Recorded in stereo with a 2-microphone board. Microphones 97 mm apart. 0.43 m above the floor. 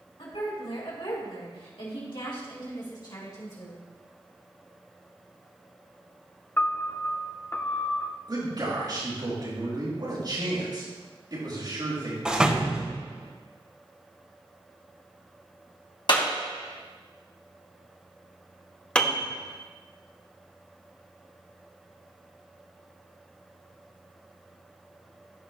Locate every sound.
0.2 s a woman speaking: 75° left (ahead or behind), 4 m; by 3.9 s 30° left (ahead or behind), 3.5 m
6.6 s a piano: 25° left (ahead or behind), 0.6 m
8.3 s a man speaking: 45° right (ahead or behind), 4.5 m
12.2 s a door slam: 10° right (ahead or behind), 1.4 m
16.1 s a clap: 55° left (ahead or behind), 2.5 m
18.9 s a piano: 10° left (ahead or behind), 0.9 m